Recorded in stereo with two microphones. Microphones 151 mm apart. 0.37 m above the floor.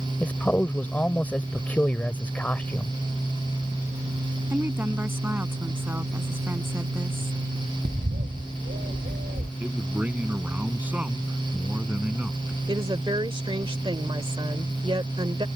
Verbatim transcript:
His pose was almost as peculiar as his costume. Henry Dunbar smiled to himself as his friend said this. It would bring in around some, more than enough. It is a very strange thing, my son, yet undoubtedly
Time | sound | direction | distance
0.2 | a man speaking | 10° left (ahead or behind) | ?
4.5 | a woman speaking | 15° right (ahead or behind) | ?
7.8 | a bird | 80° right | ?
9.6 | a man speaking | 10° right (ahead or behind) | ?
12.7 | a woman speaking | 35° right (ahead or behind) | ?